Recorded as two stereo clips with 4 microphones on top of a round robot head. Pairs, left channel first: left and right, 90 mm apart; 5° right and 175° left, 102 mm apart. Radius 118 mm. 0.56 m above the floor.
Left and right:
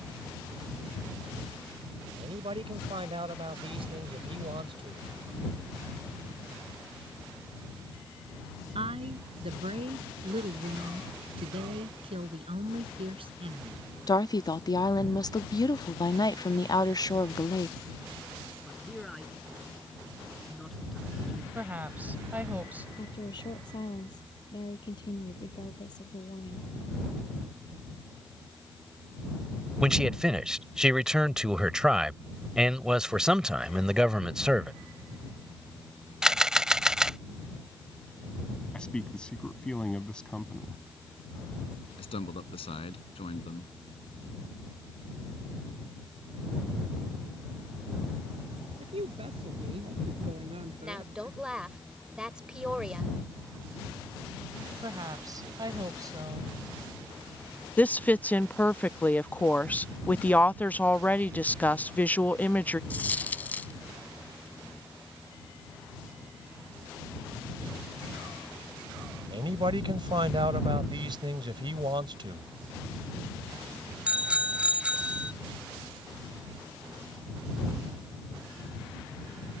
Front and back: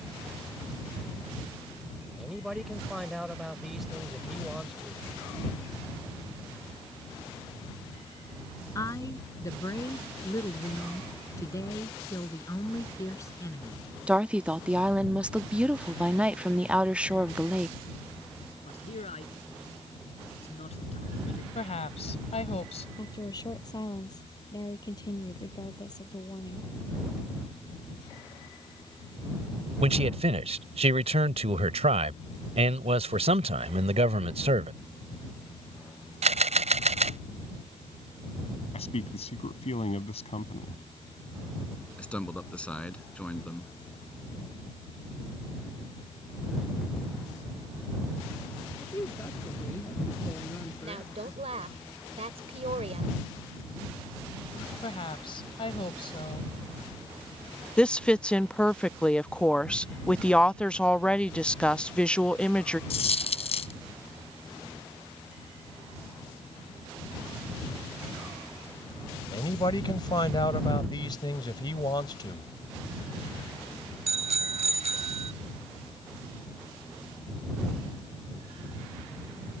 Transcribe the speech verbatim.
Anybody can find out about these things if he wants to. I, the brave little woman, today kill the only fierce enemy. Dorothy thought the island must look beautiful by night from the outer shore of the lake. Here I not Perhaps. I hope so. After a short silence, Barry continued regardless of the warning. When she had finished, she returned to her tribe and was for some time in the government service. I speak the secret feeling of this company. I stumbled up the side, joined them. Now don't laugh. That's Peoria. Perhaps. I hope so. This fits in perfectly, of course, with the author's already discussed visual imagery. Anybody can find out about these things if he wants to.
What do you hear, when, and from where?
2.2 s a man speaking: 95° right
8.8 s a woman speaking: 65° right
14.1 s a woman speaking: 100° left
18.6 s a man speaking: straight ahead
21.6 s a woman speaking: 15° right
23.0 s a woman speaking: 45° left
29.8 s a man speaking: 175° right
36.2 s a camera shutter: 175° right
38.7 s a man speaking: 10° left
42.0 s a man speaking: 75° left
48.8 s a woman speaking: 75° right
50.8 s a woman speaking: 170° right
54.8 s a woman speaking: 40° right
57.8 s a woman speaking: 60° left
62.9 s a dropped coin: 15° left
69.3 s a man speaking: 55° right
74.1 s a bicycle bell: 170° right